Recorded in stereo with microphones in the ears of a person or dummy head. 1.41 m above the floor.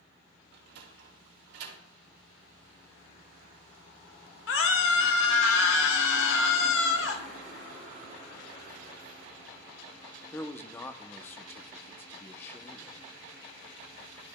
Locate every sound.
0.5 s a sliding door: 60° right (ahead or behind), 1.4 m
4.5 s a scream: 75° left (ahead or behind), 1.1 m
10.3 s a man speaking: 15° left (ahead or behind), 0.6 m